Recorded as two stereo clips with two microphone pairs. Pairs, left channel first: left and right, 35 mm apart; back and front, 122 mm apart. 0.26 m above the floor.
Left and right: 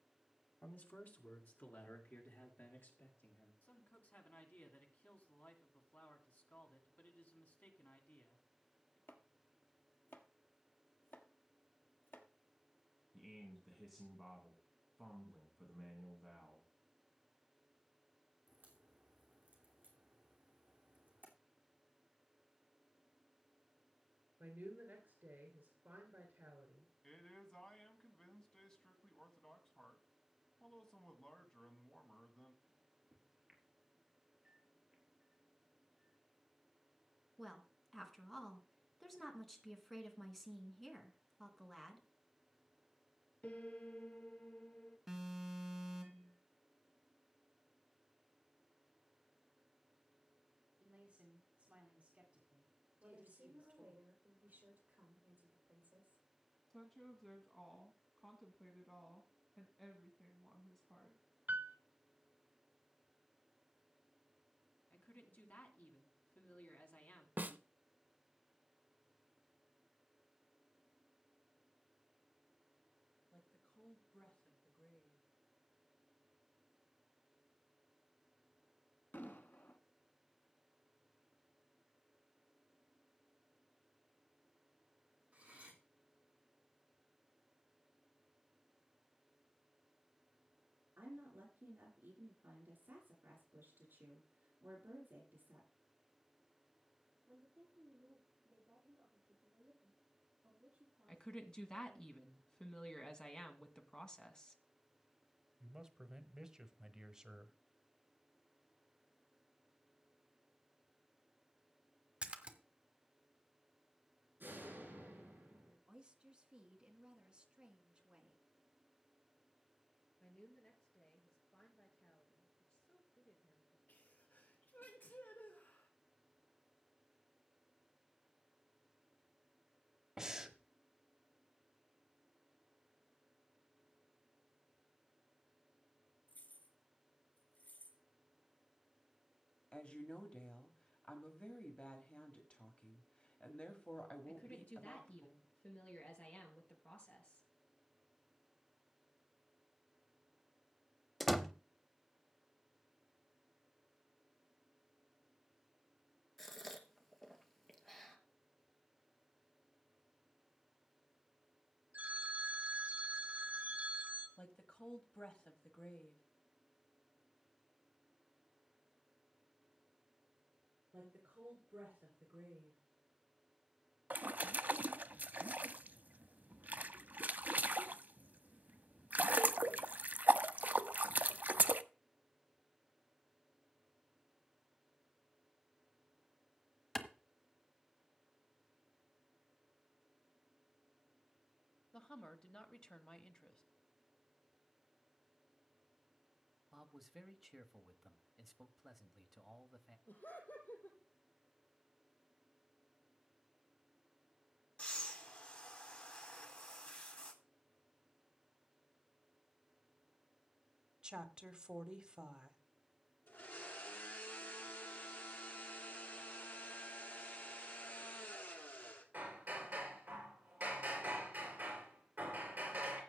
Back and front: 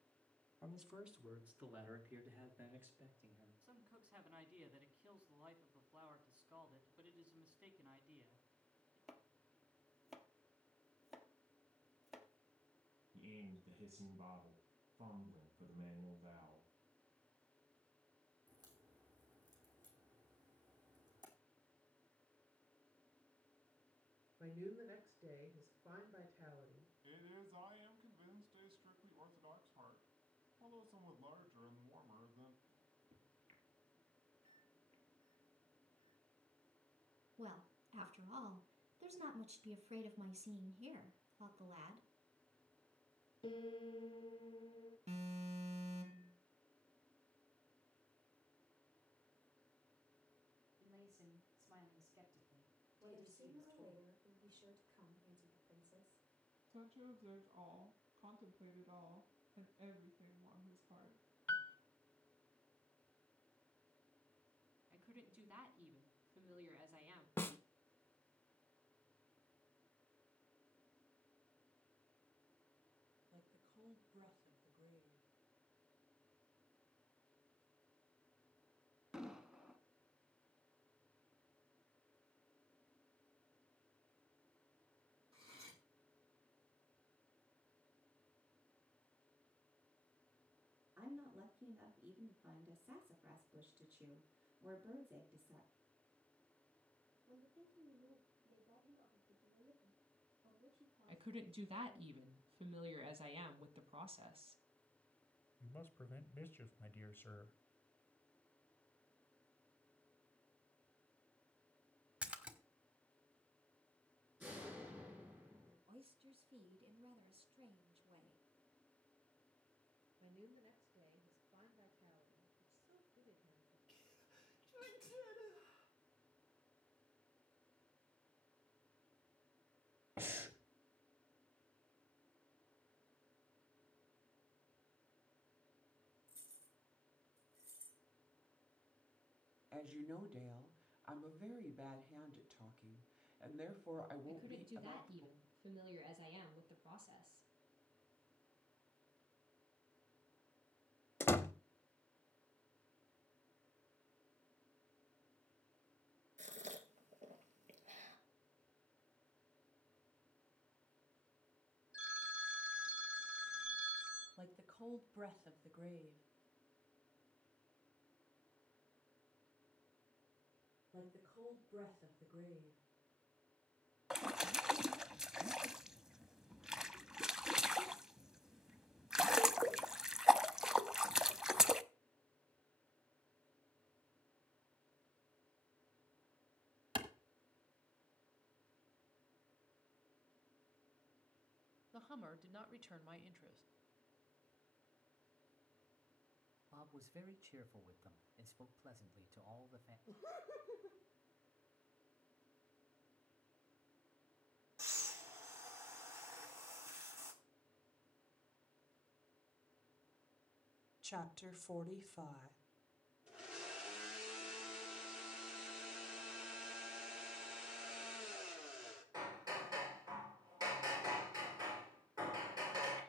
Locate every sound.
0.6 s a man speaking: 90° left, 2 m; by 3.5 s 75° left, 6 m
3.6 s a man speaking: 80° left, 2.5 m
9.1 s chopping: 90° left, 1.3 m
13.1 s a man speaking: 5° left, 2.5 m
18.5 s a crack: 50° right, 3 m
24.4 s a woman speaking: 60° right, 3 m
27.0 s a man speaking: 25° left, 2.5 m
32.6 s a microwave: 20° right, 3.5 m
37.4 s a woman speaking: 5° left, 2.5 m
43.4 s a piano: 135° left, 0.7 m
45.1 s an alarm: 10° right, 2 m
50.8 s a woman speaking: 55° right, 2 m
53.0 s a woman speaking: 50° right, 7.5 m
56.7 s a woman speaking: 10° left, 1.8 m
61.5 s a piano: 100° right, 1.1 m
64.9 s a woman speaking: 80° left, 2.5 m
67.4 s a snare drum: 110° right, 0.8 m
73.3 s a woman speaking: 45° left, 4.5 m
79.1 s an explosion: 85° left, 1.0 m
85.3 s cutlery clinking: 40° right, 8 m
91.0 s a woman speaking: 70° right, 8.5 m
97.3 s a woman speaking: 35° right, 7 m
101.1 s a woman speaking: 25° left, 1.9 m
105.6 s a man speaking: 135° right, 1.1 m
112.2 s a splash: 70° right, 1.3 m
114.4 s a door slam: 70° right, 6.5 m
115.9 s a woman speaking: 25° right, 2 m
120.2 s a woman speaking: 30° left, 4 m
123.9 s a sneeze: 90° left, 4 m
130.2 s breathing: 40° right, 1.3 m
136.3 s keys jangling: 120° left, 2.5 m
139.7 s a woman speaking: 75° left, 1.5 m
144.3 s a woman speaking: 45° left, 4.5 m
151.2 s a door slam: 170° left, 0.7 m
156.4 s a gasp: 10° left, 1.5 m
161.9 s a phone ringing: 80° right, 2.0 m
164.4 s a woman speaking: 75° left, 1.1 m
170.9 s a woman speaking: 55° right, 4 m
174.1 s a splash: 80° right, 0.5 m
186.9 s a clap: 20° left, 1.3 m
191.9 s a woman speaking: 80° left, 1.0 m
196.7 s a man speaking: 5° right, 1.0 m
200.1 s laughter: 115° left, 5 m
204.8 s breathing: 60° left, 2 m
211.0 s a woman speaking: 85° right, 1.1 m
213.3 s a blender: 85° left, 3.5 m
219.1 s hammering: 55° right, 5 m